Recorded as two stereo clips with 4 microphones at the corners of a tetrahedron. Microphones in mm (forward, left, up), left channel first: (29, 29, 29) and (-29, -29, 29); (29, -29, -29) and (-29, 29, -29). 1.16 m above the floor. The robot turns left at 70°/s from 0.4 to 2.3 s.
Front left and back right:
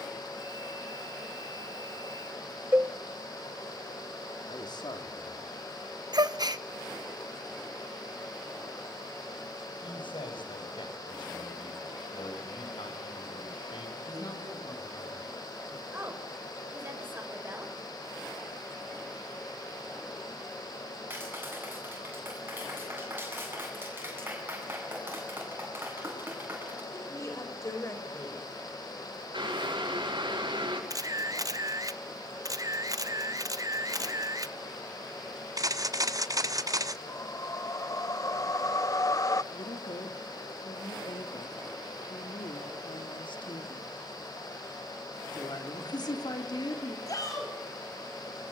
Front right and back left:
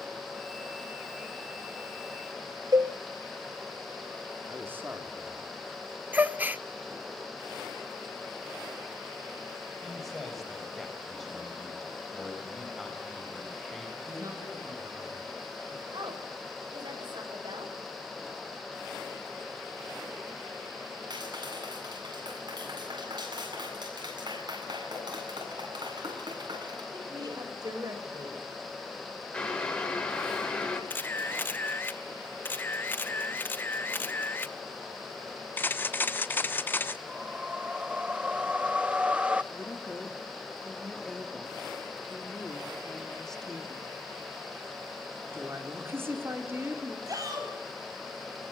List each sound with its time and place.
2.7 s a cowbell: 160° left, 0.7 m
4.5 s a man speaking: 70° left, 3.5 m
6.1 s a gasp: 160° right, 1.0 m
9.8 s a man speaking: 45° left, 5.5 m
14.0 s a man speaking: 90° left, 10 m
15.9 s a woman speaking: 160° left, 6 m
21.1 s a clap: 160° left, 9 m
26.9 s a woman speaking: 100° left, 4.5 m
29.3 s boiling: 120° right, 5.5 m
30.9 s a camera shutter: 105° right, 0.9 m
37.1 s a whoosh: 65° left, 0.6 m
39.5 s a woman speaking: 40° left, 2 m
45.3 s a woman speaking: 75° left, 3.5 m
47.1 s a shout: 90° left, 9.5 m